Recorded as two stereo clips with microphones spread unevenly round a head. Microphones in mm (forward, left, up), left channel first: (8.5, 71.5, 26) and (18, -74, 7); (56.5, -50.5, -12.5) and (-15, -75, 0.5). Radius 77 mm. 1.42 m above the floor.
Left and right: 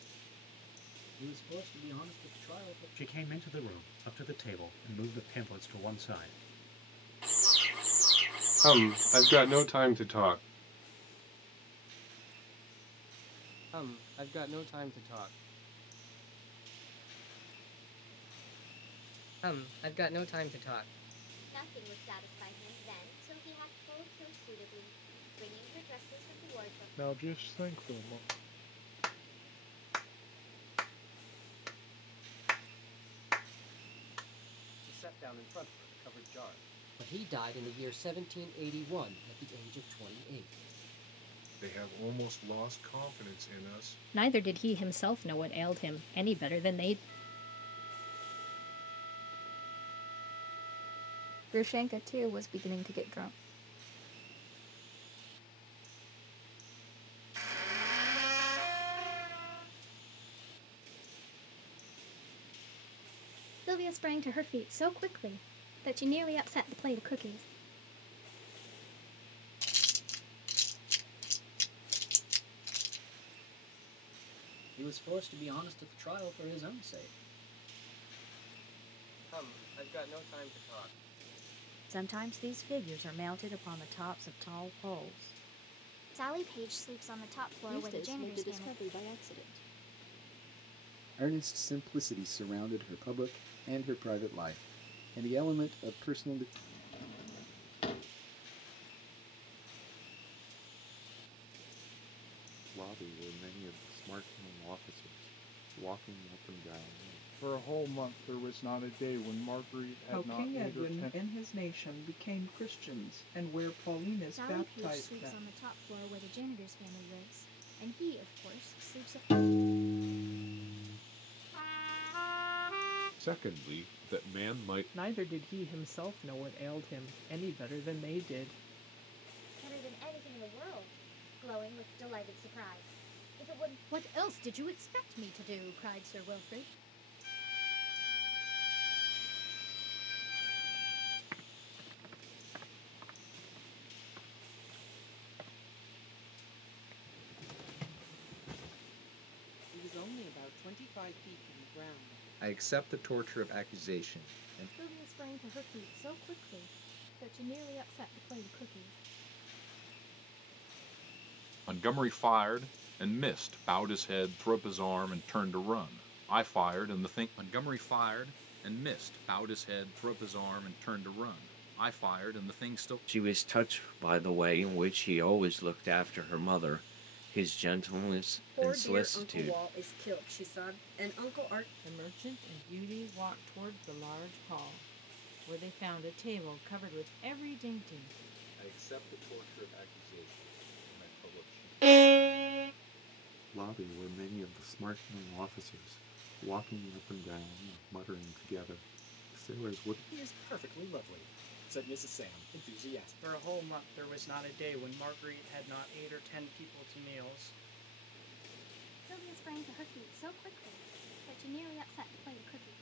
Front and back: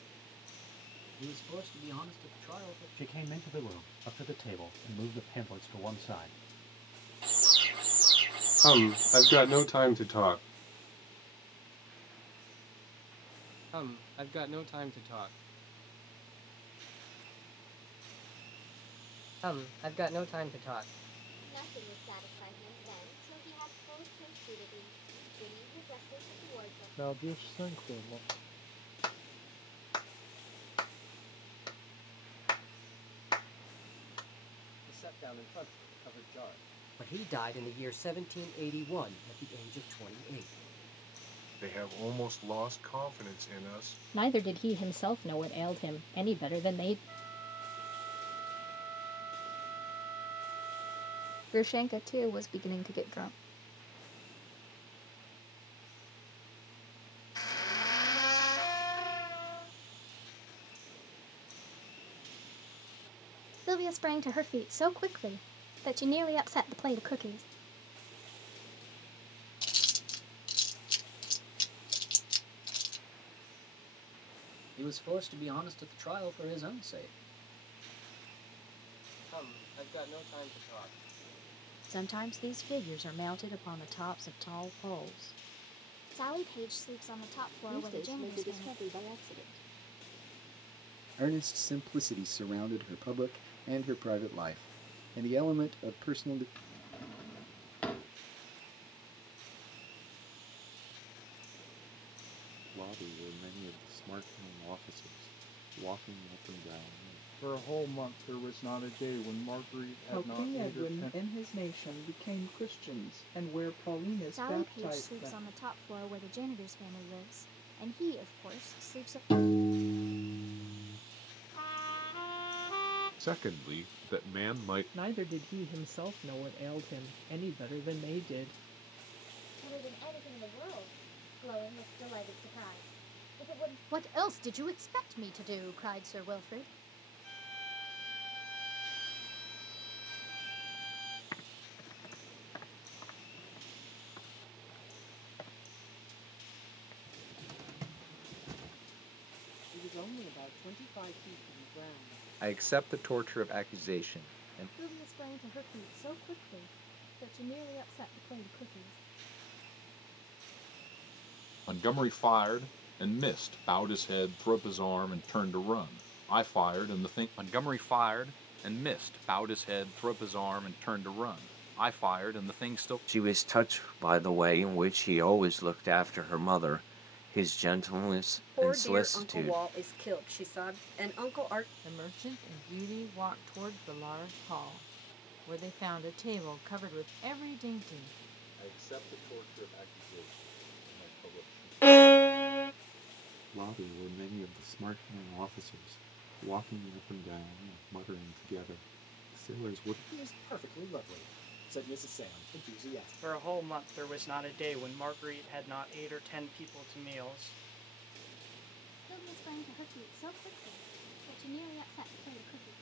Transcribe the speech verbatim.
He was forced to be honest at the trial. But... She came into the room, up to the table, and moved the pamphlets to one side. Um, I've got no time to talk. Um, I've got no time to talk. Um, I've got no time to talk. Nothing would satisfy him then, so he had posed him suitably, bringing her dresses into the wardrobe. Now just think for a moment. She sat down in front of her, covered jars. But he died in the year seventeen eighty-one at the age of twenty-eight. They have almost lost confidence in us. Neither did he himself know what ailed him any better than they. Grushenka, too, was beginning to get drunk. Sylvia sprang to her feet so quickly that she nearly upset the plate of cookies. He was forced to be honest at the trial for his own sake. Um, I've got no time to talk. Sometimes these figures are mounted upon the tops of tall poles. Sally Page sleeps on the top floor where the janitor's made the discovery by accident. Earnest simplicity surrounded her public and her private life, and the element of personal... Lobby were many of the smart young officers, walking up and down. For a whole month there was not a day when Marguerite had How not King Edwin and his nation became Christians, and where Paulina's Sally baptized Page sleeps them. On the top floor where the janitor's family lives, and he, of course, sleeps up... Secondly, that man might... Neither did he himself know what ailed him any better than they did. Better than anything in the world, glowing with delighted surprise. If it wouldn't... What else did you expect me to do? Cried Sir Wilfrid. He was only about twenty-five feet from the ground. I accept the torture of accusation, and... Sylvia sprang to her feet so quickly that she nearly upset the plate of cookies. Montgomery fired and missed, bowed his head, threw up his arm, and turned to run. I fired, and the thing... Montgomery fired and missed, bowed his head, threw up his arm, and turned to run. I fired, and the thing still... She was touched by the way in which he always looked after her mother, his gentleness Poor and solicitude. Poor dear Uncle Walt is killed, she sobbed, and Uncle Art... The merchant and Judy walked towards the large hall, where they found a table covered with every dainty. I accept the torture of accusation, and I publish... Lobby were many of the smart young officers, walking up and down, muttering together. The sailors wouldn't... He is perfectly lovely, said Missus Sam, enthusiastic. For a whole month there was not a day when Marguerite had not eight or ten people to meals. Sylvia sprang to her feet so quickly that she nearly upset the plate of cookies.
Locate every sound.
1.2 s a man speaking: 95° right, 1.9 m
3.0 s a man speaking: 80° left, 1.1 m
7.2 s an alarm: 175° right, 1.3 m
8.6 s a man speaking: 5° right, 1.1 m
13.7 s a man speaking: 150° right, 0.6 m
19.4 s a man speaking: 120° left, 0.7 m
21.4 s a woman speaking: 45° left, 2 m
27.0 s a man speaking: 55° left, 0.6 m
28.3 s a clap: 5° left, 1.7 m
34.9 s a man speaking: 15° left, 2 m
37.0 s a man speaking: 30° right, 1.2 m
41.6 s a man speaking: 100° right, 1.6 m
44.1 s a woman speaking: 55° left, 0.6 m
47.1 s a flute: 105° right, 0.7 m
51.5 s a woman speaking: 15° right, 0.8 m
57.4 s a squeak: 15° right, 0.8 m
63.7 s a woman speaking: 125° right, 0.9 m
69.6 s chewing: 25° left, 1.3 m
74.8 s a man speaking: 135° right, 1.4 m
79.3 s a man speaking: 20° left, 2.5 m
81.9 s a woman speaking: 10° right, 0.8 m
86.2 s a woman speaking: straight ahead, 0.8 m
87.7 s a woman speaking: 150° left, 0.6 m
91.2 s a man speaking: 150° right, 1.0 m
96.5 s a drawer: 100° left, 0.7 m
102.7 s a man speaking: 170° right, 0.8 m
107.4 s a man speaking: 35° left, 0.6 m
110.1 s a woman speaking: 60° left, 1.6 m
114.3 s a woman speaking: 110° right, 0.6 m
119.3 s a piano: 45° left, 1.4 m
121.5 s a trumpet: 25° left, 2.5 m
123.2 s a man speaking: 145° right, 0.6 m
124.9 s a woman speaking: 170° right, 0.6 m
129.6 s a woman speaking: 5° left, 1.5 m
133.9 s a woman speaking: 135° right, 0.6 m
137.2 s a violin: 100° left, 0.6 m
141.3 s typing on a keyboard: 15° right, 0.7 m
147.1 s a cupboard door: 175° right, 0.9 m
149.7 s a woman speaking: 55° left, 1.1 m
152.4 s a man speaking: 95° right, 0.8 m
154.8 s a woman speaking: straight ahead, 1.1 m
161.7 s a man speaking: straight ahead, 0.7 m
167.4 s a man speaking: 95° right, 0.5 m
173.1 s a man speaking: 115° right, 0.7 m
178.6 s a woman speaking: 90° right, 1.4 m
181.8 s a woman speaking: 130° right, 0.9 m
188.6 s a man speaking: 45° left, 2.0 m
191.8 s a violin: 45° right, 0.8 m
193.5 s a man speaking: 175° right, 1.4 m
200.1 s a man speaking: 50° left, 1.9 m
203.2 s a man speaking: 85° right, 1.3 m
209.1 s a woman speaking: 15° left, 2.5 m